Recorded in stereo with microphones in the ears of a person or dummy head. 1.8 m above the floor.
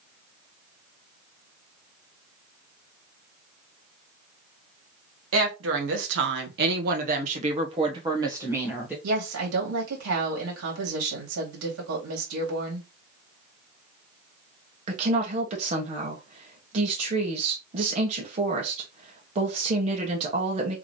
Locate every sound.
5.3 s a woman speaking: 75° right (ahead or behind), 1.8 m; by 8.9 s 10° right (ahead or behind), 1.5 m
9.0 s a woman speaking: 80° right, 2.5 m
14.9 s a woman speaking: 40° right (ahead or behind), 1.7 m